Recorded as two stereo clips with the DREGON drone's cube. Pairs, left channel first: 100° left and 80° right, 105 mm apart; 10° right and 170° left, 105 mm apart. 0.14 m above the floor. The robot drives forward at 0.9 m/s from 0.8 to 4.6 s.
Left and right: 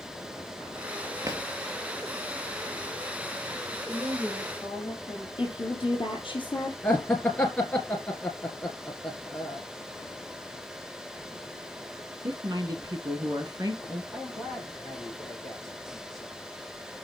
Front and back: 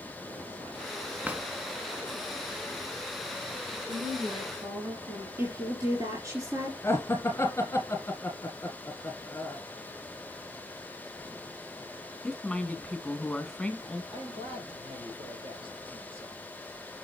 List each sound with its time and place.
1.2 s a drawer: 120° right, 1.2 m; by 1.4 s 130° right, 1.3 m
3.9 s a woman speaking: 175° left, 2.5 m
5.4 s a woman speaking: 120° left, 2.5 m
6.8 s laughter: 35° left, 1.6 m
12.2 s a woman speaking: 100° right, 1.7 m
14.1 s a man speaking: 175° right, 5 m